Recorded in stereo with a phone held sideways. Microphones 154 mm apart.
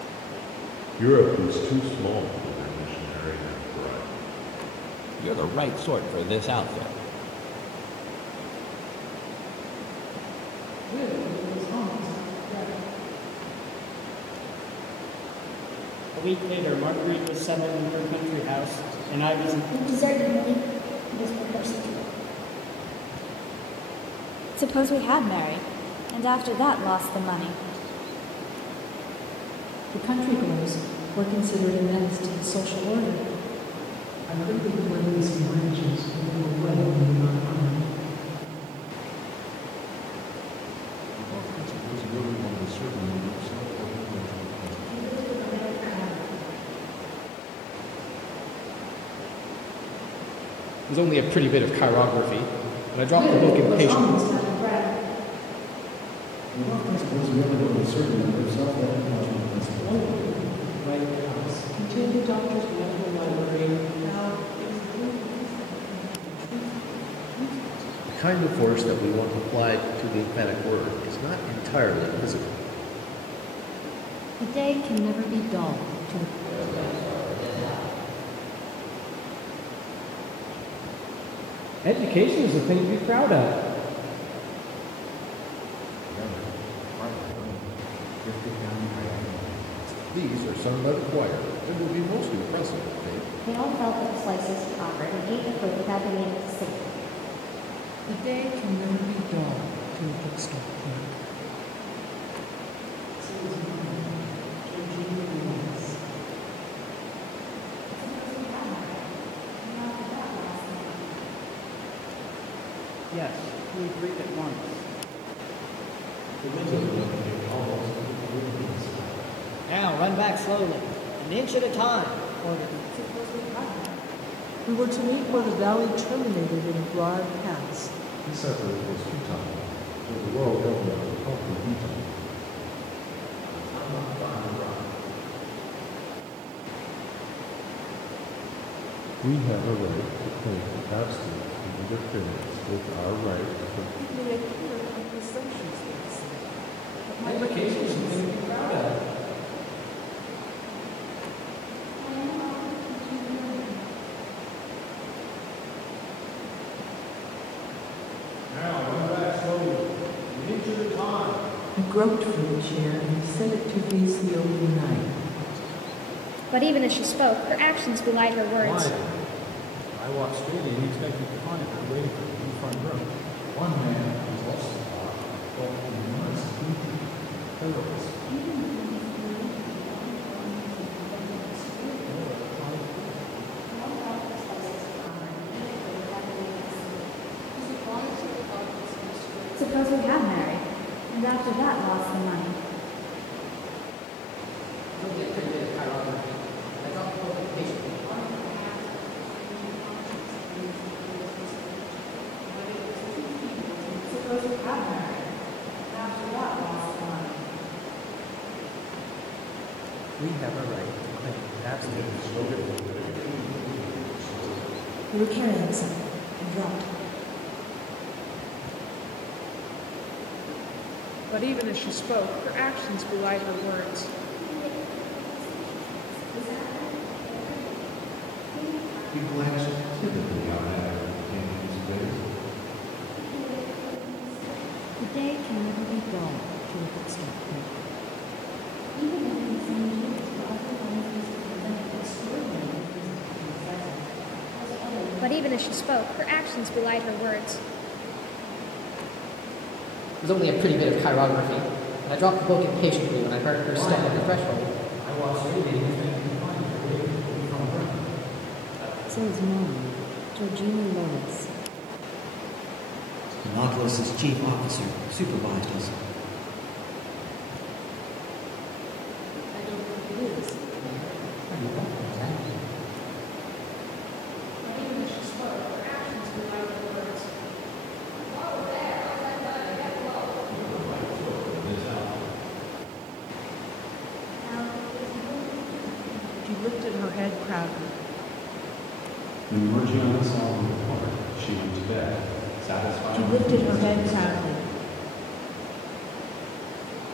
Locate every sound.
1.0 s a man speaking: 75° left (ahead or behind), 0.7 m
5.2 s a man speaking: 45° left (ahead or behind), 0.5 m
10.9 s a woman speaking: 60° left (ahead or behind), 1.9 m
16.2 s a man speaking: 45° right (ahead or behind), 1.2 m
19.7 s a woman speaking: 45° left (ahead or behind), 1.9 m
24.6 s a woman speaking: 35° left (ahead or behind), 0.6 m
29.9 s a woman speaking: 35° left (ahead or behind), 1.7 m
34.3 s a woman speaking: 10° right (ahead or behind), 5.5 m
41.1 s a man speaking: centre (ahead or behind), 1.3 m
44.9 s a woman speaking: 70° left (ahead or behind), 5.5 m
50.9 s a man speaking: 55° left (ahead or behind), 0.9 m
53.1 s a woman speaking: 30° right (ahead or behind), 4 m
56.5 s a man speaking: 45° left (ahead or behind), 2.5 m
59.8 s a woman speaking: 45° left (ahead or behind), 3.5 m
64.0 s a woman speaking: 75° left (ahead or behind), 2.5 m
68.1 s a man speaking: 70° left (ahead or behind), 1.0 m
74.4 s a woman speaking: 5° right (ahead or behind), 1.3 m
76.4 s a man speaking: 60° right (ahead or behind), 5.5 m
81.8 s a man speaking: 60° right (ahead or behind), 0.7 m
86.1 s a man speaking: 20° left (ahead or behind), 1.5 m
90.1 s a man speaking: 65° right (ahead or behind), 1.0 m
93.5 s a woman speaking: 15° left (ahead or behind), 1.5 m
98.1 s a woman speaking: 85° right, 1.0 m
103.2 s a woman speaking: 75° right (ahead or behind), 4 m
108.0 s a woman speaking: 55° right (ahead or behind), 1.5 m
113.1 s a man speaking: 5° left (ahead or behind), 0.8 m
116.4 s a man speaking: 85° left, 3.5 m
119.7 s a man speaking: 45° left (ahead or behind), 0.8 m
122.9 s a woman speaking: 25° left (ahead or behind), 2.5 m
124.7 s a woman speaking: 20° right (ahead or behind), 0.9 m
128.3 s a man speaking: centre (ahead or behind), 1.4 m
133.4 s a man speaking: 75° left (ahead or behind), 4 m
139.2 s a man speaking: 50° left (ahead or behind), 0.6 m
144.0 s a woman speaking: 15° left (ahead or behind), 1.0 m
147.2 s a man speaking: 60° left (ahead or behind), 4 m
152.0 s a woman speaking: 80° right, 2.5 m
158.5 s a man speaking: 10° left (ahead or behind), 2 m
161.8 s a woman speaking: 10° right (ahead or behind), 1.9 m
166.5 s a woman speaking: 55° right (ahead or behind), 0.6 m
168.6 s a man speaking: 25° right (ahead or behind), 1.1 m
173.5 s a man speaking: 45° left (ahead or behind), 1.5 m
178.3 s a woman speaking: 55° left (ahead or behind), 2.5 m
182.1 s a man speaking: 45° right (ahead or behind), 1.1 m
183.7 s a woman speaking: 15° left (ahead or behind), 4 m
187.6 s a woman speaking: 25° right (ahead or behind), 2.5 m
189.6 s a woman speaking: 80° left, 0.9 m
194.9 s a man speaking: 20° left (ahead or behind), 2 m
198.1 s a woman speaking: 55° right (ahead or behind), 3.5 m
204.1 s a woman speaking: 10° left (ahead or behind), 3 m
210.2 s a man speaking: 10° right (ahead or behind), 1.1 m
211.7 s a man speaking: 80° right, 2.5 m
215.1 s a woman speaking: 40° right (ahead or behind), 1.4 m
221.3 s a woman speaking: 70° left (ahead or behind), 0.7 m
224.4 s a woman speaking: 70° left (ahead or behind), 2 m
226.3 s a woman speaking: 25° left (ahead or behind), 4 m
229.1 s a man speaking: 50° left (ahead or behind), 2.5 m
233.1 s a woman speaking: 10° left (ahead or behind), 5 m
235.0 s a woman speaking: 45° left (ahead or behind), 0.7 m
238.9 s a woman speaking: 30° right (ahead or behind), 3.5 m
245.2 s a woman speaking: 60° left (ahead or behind), 0.5 m
250.2 s a man speaking: 30° left (ahead or behind), 1.3 m
253.7 s a man speaking: 20° right (ahead or behind), 5.5 m
259.1 s a woman speaking: 35° right (ahead or behind), 0.6 m
263.4 s a man speaking: 65° right (ahead or behind), 1.2 m
269.5 s a woman speaking: centre (ahead or behind), 2.5 m
271.5 s a man speaking: 25° left (ahead or behind), 1.8 m
274.6 s a woman speaking: 60° right (ahead or behind), 3.5 m
278.3 s a woman speaking: 35° right (ahead or behind), 4 m
280.5 s a man speaking: 70° right (ahead or behind), 2.5 m
284.4 s a woman speaking: 10° left (ahead or behind), 5 m
286.4 s a woman speaking: 5° right (ahead or behind), 0.8 m
289.5 s a man speaking: 50° left (ahead or behind), 1.6 m
293.1 s a woman speaking: 40° left (ahead or behind), 1.3 m